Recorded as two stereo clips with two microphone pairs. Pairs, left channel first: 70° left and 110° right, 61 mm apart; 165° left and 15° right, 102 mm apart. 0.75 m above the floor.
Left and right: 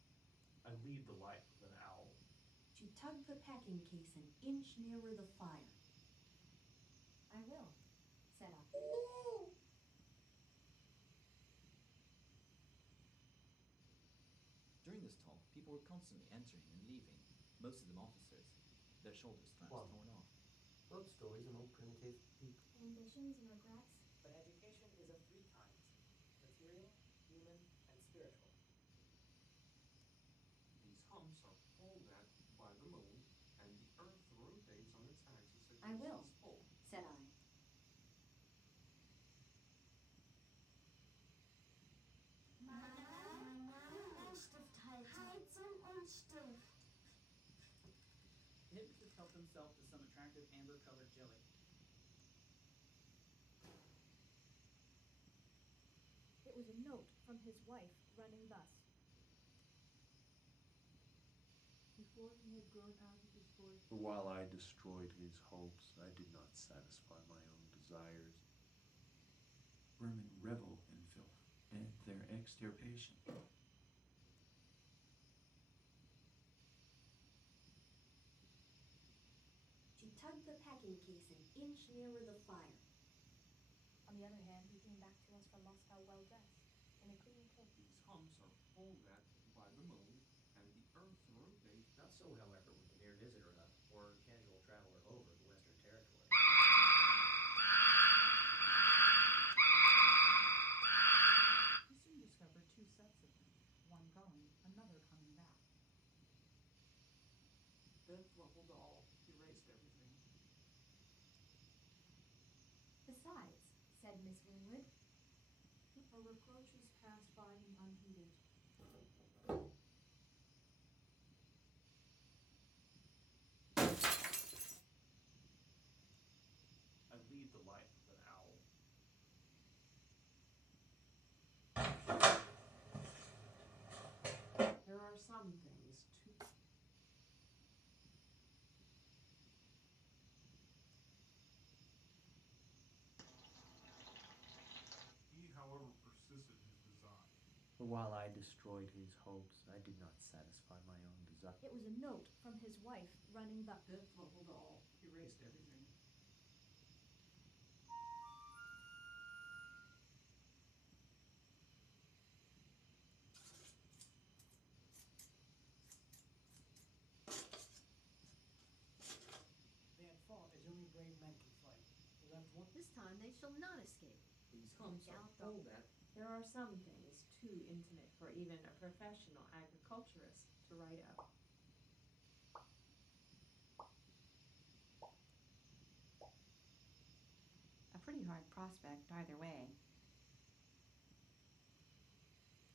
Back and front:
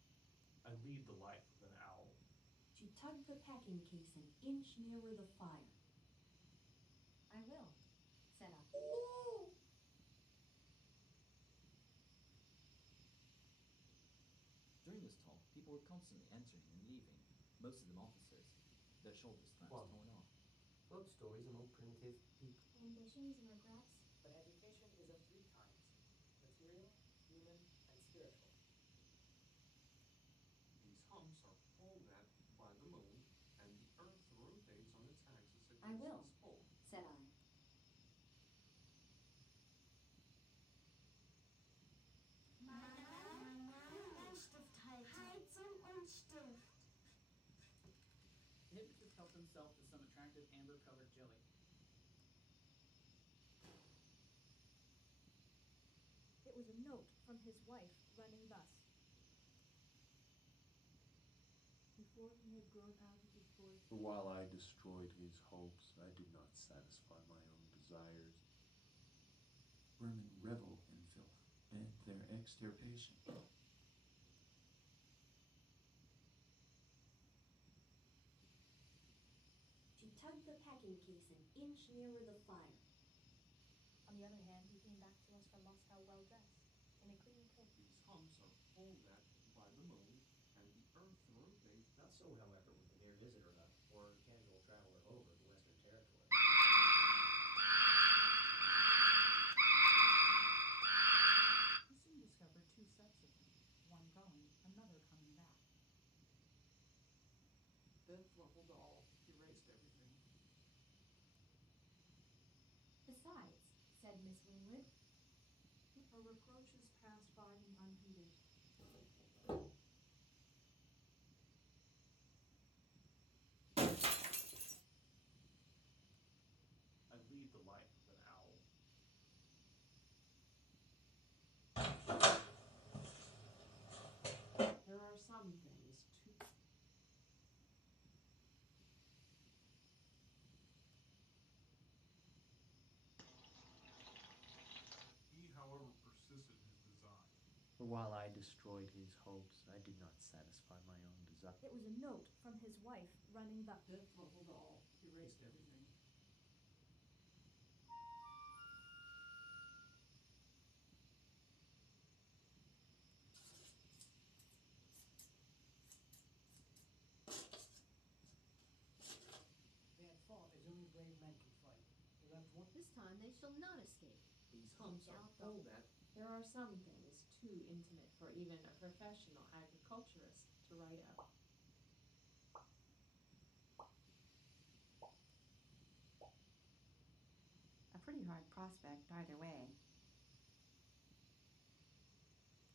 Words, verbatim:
I lead the life of an owl. To tug the packing case an inch nearer the fire. I will, said I. Ooh. During this talk, people were constantly entering and leaving, most of them officers, their shoulder straps well, torn off. Old stories and old primitive people. Ambitions and regrets. But education is of three kinds: material, human, and spiritual. These humps are pulled at by the moon, and the earth rotates on its axis against I will, its pole, said I. The hypnotist helped himself to some attractive amber-colored jelly. It was a note from his wife running thus. Before he had grown out of his voice. While I destroyed his hopes, I did not satisfy my own desires. Vermin revel in filth and their extirpation. To tug the packing case an inch nearer the fire. On the other hand, he came back to us from Moscow well-dressed, in a clean coat. These humps are pulled at by the moon, and the earth rotates. Not so, however, with the mere visitor or casual traveler over the Western territory. He soon discovered two sets of them, one going, another coming back. Then leveled all, erased everything. Besides, said Miss Winwood, her reproaches passed by him unheeded. I lead the life of an owl. There are some things too. He, however, persisted in his design. While I destroyed his hopes, I did not satisfy my own desire. It was a note from his wife running the... That leveled all, erased everything. They had fought as only brave men can fight. They left one... This time they shall not escape. These humps are pulled at. There are some things too intimate for even a professional agriculturist to write up. A pretty hard prospect either way.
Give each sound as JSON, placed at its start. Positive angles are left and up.
{"t": 0.6, "sound": "a man speaking", "azimuth_deg": 95, "distance_m": 1.6}
{"t": 2.8, "sound": "a woman speaking", "azimuth_deg": 150, "distance_m": 1.5}
{"t": 7.3, "sound": "a woman speaking", "azimuth_deg": -110, "distance_m": 1.2}
{"t": 8.7, "sound": "a bird", "azimuth_deg": 100, "distance_m": 2.0}
{"t": 14.8, "sound": "a man speaking", "azimuth_deg": 145, "distance_m": 0.6}
{"t": 19.7, "sound": "a man speaking", "azimuth_deg": 70, "distance_m": 2.5}
{"t": 22.7, "sound": "a woman speaking", "azimuth_deg": 70, "distance_m": 1.2}
{"t": 24.2, "sound": "a man speaking", "azimuth_deg": 135, "distance_m": 1.9}
{"t": 30.8, "sound": "a man speaking", "azimuth_deg": 40, "distance_m": 1.8}
{"t": 35.8, "sound": "a woman speaking", "azimuth_deg": 140, "distance_m": 1.0}
{"t": 42.4, "sound": "a cupboard door", "azimuth_deg": -130, "distance_m": 1.1}
{"t": 48.7, "sound": "a man speaking", "azimuth_deg": -140, "distance_m": 1.1}
{"t": 53.6, "sound": "an explosion", "azimuth_deg": 65, "distance_m": 2.5}
{"t": 56.5, "sound": "a woman speaking", "azimuth_deg": -135, "distance_m": 0.5}
{"t": 62.0, "sound": "a woman speaking", "azimuth_deg": 115, "distance_m": 0.8}
{"t": 63.9, "sound": "a man speaking", "azimuth_deg": 150, "distance_m": 0.7}
{"t": 70.0, "sound": "a man speaking", "azimuth_deg": 10, "distance_m": 0.9}
{"t": 73.2, "sound": "a thud", "azimuth_deg": 45, "distance_m": 1.5}
{"t": 80.0, "sound": "a woman speaking", "azimuth_deg": 125, "distance_m": 1.6}
{"t": 84.1, "sound": "a woman speaking", "azimuth_deg": 50, "distance_m": 1.8}
{"t": 87.8, "sound": "a man speaking", "azimuth_deg": -25, "distance_m": 1.3}
{"t": 92.0, "sound": "a man speaking", "azimuth_deg": 0, "distance_m": 1.8}
{"t": 96.3, "sound": "a scream", "azimuth_deg": 35, "distance_m": 0.5}
{"t": 101.9, "sound": "a woman speaking", "azimuth_deg": 130, "distance_m": 0.6}
{"t": 108.1, "sound": "a woman speaking", "azimuth_deg": 35, "distance_m": 1.5}
{"t": 113.1, "sound": "a woman speaking", "azimuth_deg": 35, "distance_m": 1.2}
{"t": 116.1, "sound": "a woman speaking", "azimuth_deg": -100, "distance_m": 1.0}
{"t": 118.8, "sound": "a doorbell", "azimuth_deg": 175, "distance_m": 1.1}
{"t": 123.8, "sound": "breaking glass", "azimuth_deg": -30, "distance_m": 0.6}
{"t": 127.1, "sound": "a man speaking", "azimuth_deg": 115, "distance_m": 1.3}
{"t": 131.8, "sound": "a dog barking", "azimuth_deg": -175, "distance_m": 0.9}
{"t": 134.8, "sound": "a woman speaking", "azimuth_deg": 125, "distance_m": 2.0}
{"t": 136.4, "sound": "a drawer", "azimuth_deg": -115, "distance_m": 0.7}
{"t": 143.2, "sound": "frying", "azimuth_deg": 95, "distance_m": 1.0}
{"t": 145.3, "sound": "a man speaking", "azimuth_deg": -135, "distance_m": 1.2}
{"t": 147.8, "sound": "a man speaking", "azimuth_deg": -80, "distance_m": 0.6}
{"t": 151.6, "sound": "a woman speaking", "azimuth_deg": 0, "distance_m": 0.6}
{"t": 153.9, "sound": "a woman speaking", "azimuth_deg": 135, "distance_m": 2.0}
{"t": 157.9, "sound": "a flute", "azimuth_deg": 160, "distance_m": 1.2}
{"t": 163.3, "sound": "scissors", "azimuth_deg": 145, "distance_m": 0.9}
{"t": 170.0, "sound": "a man speaking", "azimuth_deg": -20, "distance_m": 0.9}
{"t": 172.7, "sound": "a woman speaking", "azimuth_deg": -20, "distance_m": 0.6}
{"t": 174.5, "sound": "a man speaking", "azimuth_deg": 70, "distance_m": 1.6}
{"t": 176.2, "sound": "a woman speaking", "azimuth_deg": 15, "distance_m": 1.1}
{"t": 181.2, "sound": "a pop", "azimuth_deg": -25, "distance_m": 0.8}
{"t": 187.9, "sound": "a woman speaking", "azimuth_deg": -45, "distance_m": 0.7}